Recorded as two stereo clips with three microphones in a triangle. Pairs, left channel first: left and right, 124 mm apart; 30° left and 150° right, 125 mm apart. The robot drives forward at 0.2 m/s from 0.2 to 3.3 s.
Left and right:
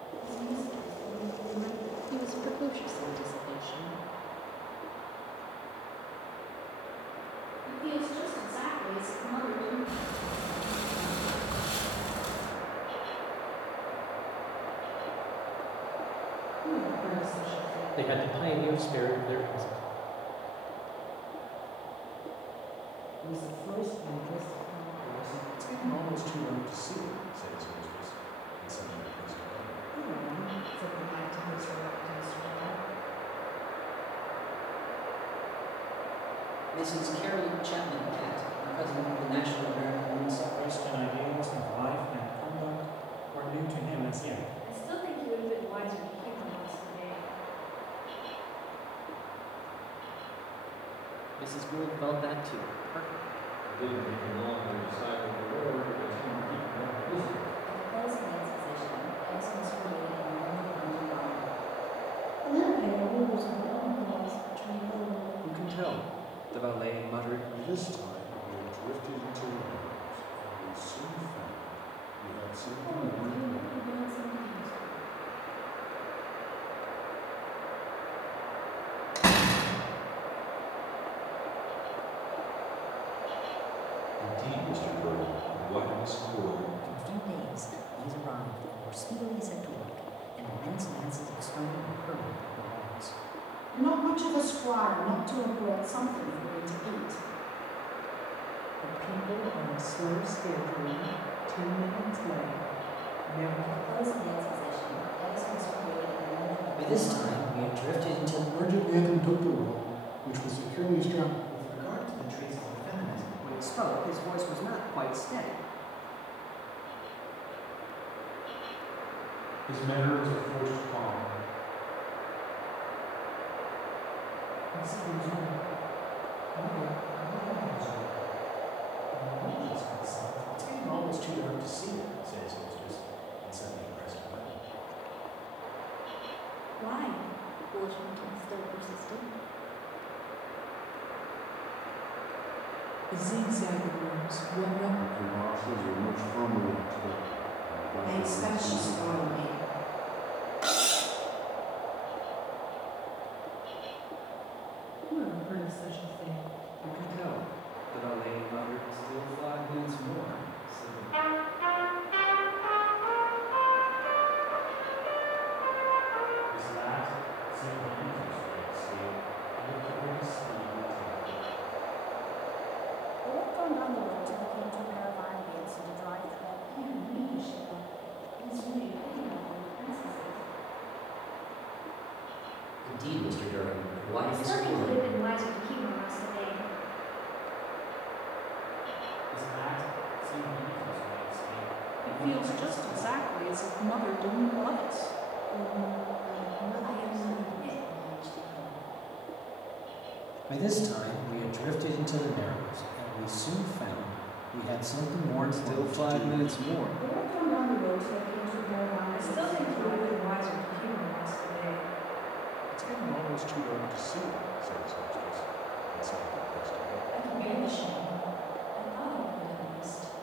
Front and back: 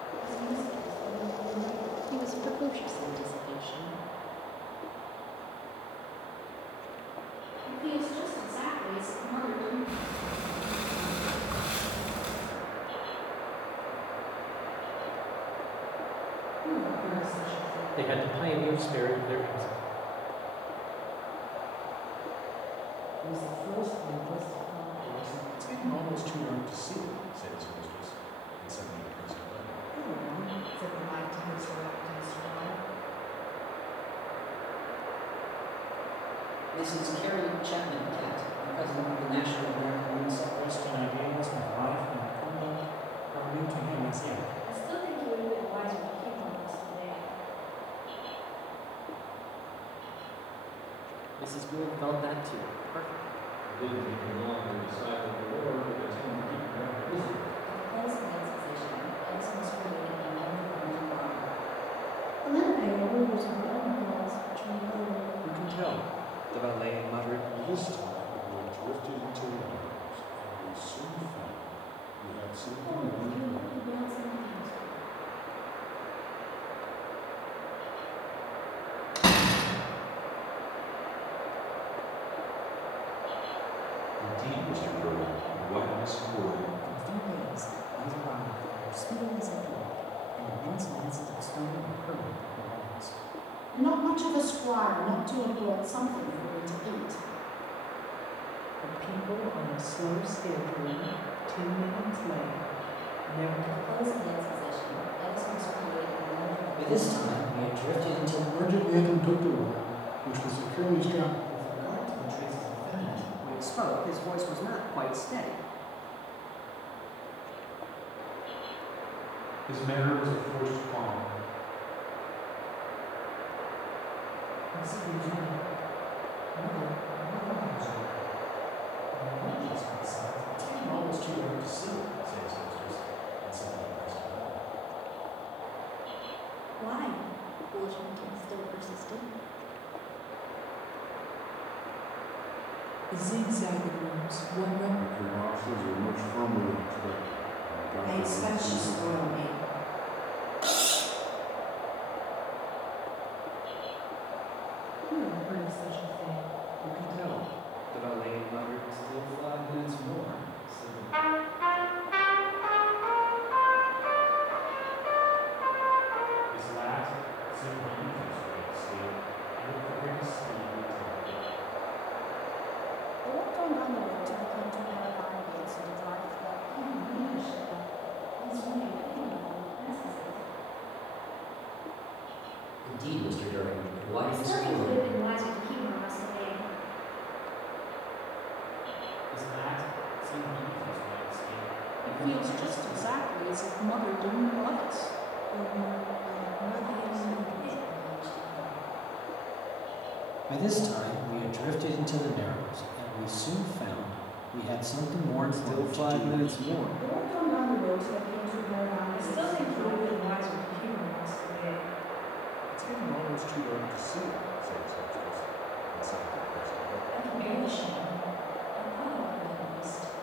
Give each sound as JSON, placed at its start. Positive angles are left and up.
{"t": 0.2, "sound": "a woman speaking", "azimuth_deg": -140, "distance_m": 2.5}
{"t": 2.1, "sound": "a woman speaking", "azimuth_deg": -105, "distance_m": 0.7}
{"t": 7.7, "sound": "a woman speaking", "azimuth_deg": -160, "distance_m": 1.3}
{"t": 9.9, "sound": "breathing", "azimuth_deg": 135, "distance_m": 0.8}
{"t": 16.6, "sound": "a woman speaking", "azimuth_deg": 180, "distance_m": 1.5}
{"t": 18.0, "sound": "a man speaking", "azimuth_deg": 140, "distance_m": 1.0}
{"t": 23.2, "sound": "a woman speaking", "azimuth_deg": 110, "distance_m": 1.5}
{"t": 25.5, "sound": "a man speaking", "azimuth_deg": 135, "distance_m": 1.2}
{"t": 29.9, "sound": "a woman speaking", "azimuth_deg": 115, "distance_m": 2.0}
{"t": 36.7, "sound": "a man speaking", "azimuth_deg": 175, "distance_m": 1.9}
{"t": 40.5, "sound": "a man speaking", "azimuth_deg": -110, "distance_m": 1.3}
{"t": 44.6, "sound": "a woman speaking", "azimuth_deg": 165, "distance_m": 1.9}
{"t": 51.4, "sound": "a man speaking", "azimuth_deg": 165, "distance_m": 0.7}
{"t": 53.7, "sound": "a man speaking", "azimuth_deg": 160, "distance_m": 1.7}
{"t": 57.7, "sound": "a woman speaking", "azimuth_deg": 165, "distance_m": 2.5}
{"t": 62.4, "sound": "a woman speaking", "azimuth_deg": 125, "distance_m": 2.5}
{"t": 65.4, "sound": "a man speaking", "azimuth_deg": -110, "distance_m": 0.9}
{"t": 67.5, "sound": "a man speaking", "azimuth_deg": -145, "distance_m": 1.0}
{"t": 72.6, "sound": "a woman speaking", "azimuth_deg": -125, "distance_m": 2.5}
{"t": 79.2, "sound": "a door slam", "azimuth_deg": 40, "distance_m": 0.7}
{"t": 84.2, "sound": "a man speaking", "azimuth_deg": 130, "distance_m": 2.5}
{"t": 86.8, "sound": "a man speaking", "azimuth_deg": 0, "distance_m": 0.6}
{"t": 93.7, "sound": "a woman speaking", "azimuth_deg": -115, "distance_m": 1.6}
{"t": 98.8, "sound": "a woman speaking", "azimuth_deg": -135, "distance_m": 1.1}
{"t": 103.6, "sound": "a woman speaking", "azimuth_deg": 160, "distance_m": 2.5}
{"t": 106.8, "sound": "a man speaking", "azimuth_deg": 180, "distance_m": 1.1}
{"t": 108.5, "sound": "a man speaking", "azimuth_deg": 65, "distance_m": 1.0}
{"t": 111.5, "sound": "a man speaking", "azimuth_deg": -165, "distance_m": 2.5}
{"t": 113.4, "sound": "a man speaking", "azimuth_deg": 60, "distance_m": 0.9}
{"t": 119.7, "sound": "a man speaking", "azimuth_deg": 110, "distance_m": 0.8}
{"t": 124.7, "sound": "a man speaking", "azimuth_deg": 130, "distance_m": 3.0}
{"t": 130.5, "sound": "a man speaking", "azimuth_deg": 180, "distance_m": 2.0}
{"t": 136.8, "sound": "a woman speaking", "azimuth_deg": 155, "distance_m": 1.0}
{"t": 143.1, "sound": "a woman speaking", "azimuth_deg": 160, "distance_m": 0.9}
{"t": 145.0, "sound": "a man speaking", "azimuth_deg": -105, "distance_m": 0.8}
{"t": 148.0, "sound": "a woman speaking", "azimuth_deg": -175, "distance_m": 3.0}
{"t": 150.6, "sound": "cutlery clinking", "azimuth_deg": -170, "distance_m": 0.5}
{"t": 155.1, "sound": "a woman speaking", "azimuth_deg": 55, "distance_m": 1.3}
{"t": 156.8, "sound": "a man speaking", "azimuth_deg": 145, "distance_m": 0.7}
{"t": 158.9, "sound": "a man speaking", "azimuth_deg": 170, "distance_m": 2.5}
{"t": 161.1, "sound": "a trumpet", "azimuth_deg": 120, "distance_m": 1.3}
{"t": 166.5, "sound": "a man speaking", "azimuth_deg": 105, "distance_m": 1.0}
{"t": 173.2, "sound": "a woman speaking", "azimuth_deg": 40, "distance_m": 0.6}
{"t": 176.7, "sound": "a woman speaking", "azimuth_deg": -165, "distance_m": 2.5}
{"t": 182.8, "sound": "a man speaking", "azimuth_deg": 180, "distance_m": 2.5}
{"t": 184.3, "sound": "a woman speaking", "azimuth_deg": -170, "distance_m": 2.5}
{"t": 189.3, "sound": "a man speaking", "azimuth_deg": -155, "distance_m": 2.0}
{"t": 192.1, "sound": "a woman speaking", "azimuth_deg": -155, "distance_m": 0.7}
{"t": 195.5, "sound": "a woman speaking", "azimuth_deg": -65, "distance_m": 0.8}
{"t": 196.8, "sound": "a woman speaking", "azimuth_deg": 175, "distance_m": 2.5}
{"t": 200.5, "sound": "a man speaking", "azimuth_deg": 55, "distance_m": 0.7}
{"t": 205.5, "sound": "a man speaking", "azimuth_deg": -165, "distance_m": 0.6}
{"t": 207.0, "sound": "a woman speaking", "azimuth_deg": 135, "distance_m": 1.4}
{"t": 209.1, "sound": "a woman speaking", "azimuth_deg": -155, "distance_m": 2.0}
{"t": 212.7, "sound": "a man speaking", "azimuth_deg": 15, "distance_m": 0.6}
{"t": 217.1, "sound": "a woman speaking", "azimuth_deg": -150, "distance_m": 3.0}